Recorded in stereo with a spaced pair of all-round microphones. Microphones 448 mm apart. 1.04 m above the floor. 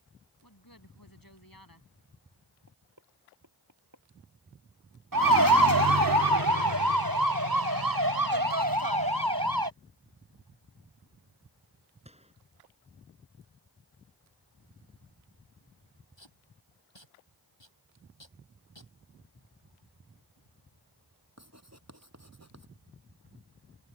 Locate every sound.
0.4 s a woman speaking: 50° left (ahead or behind)
2.7 s knocking: 40° right (ahead or behind)
5.1 s a siren: 45° right (ahead or behind); by 9.7 s 50° right (ahead or behind)
12.1 s a gunshot: 15° right (ahead or behind)
16.2 s tape being pulled: 75° left (ahead or behind)
21.4 s writing: 35° right (ahead or behind)